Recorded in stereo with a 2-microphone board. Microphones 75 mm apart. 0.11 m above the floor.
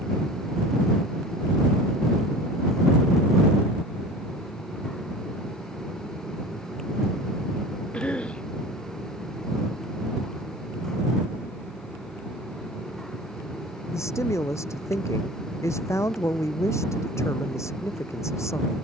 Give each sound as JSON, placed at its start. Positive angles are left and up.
{"t": 7.9, "sound": "a cough", "side_deg": 15}
{"t": 13.9, "sound": "a man speaking", "side_deg": 40}